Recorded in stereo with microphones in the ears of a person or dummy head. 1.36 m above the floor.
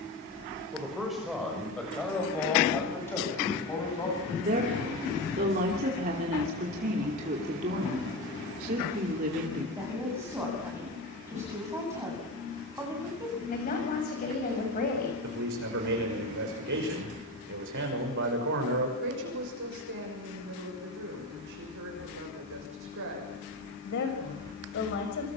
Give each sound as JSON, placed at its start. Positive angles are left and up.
{"t": 0.7, "sound": "a man speaking", "side_deg": -5, "distance_m": 5.5}
{"t": 4.4, "sound": "a woman speaking", "side_deg": -35, "distance_m": 3.5}
{"t": 9.8, "sound": "a woman speaking", "side_deg": -15, "distance_m": 8.0}
{"t": 13.5, "sound": "a woman speaking", "side_deg": 40, "distance_m": 7.0}
{"t": 15.2, "sound": "a man speaking", "side_deg": -65, "distance_m": 5.5}
{"t": 19.0, "sound": "a woman speaking", "side_deg": -65, "distance_m": 7.0}
{"t": 23.9, "sound": "a woman speaking", "side_deg": 65, "distance_m": 5.5}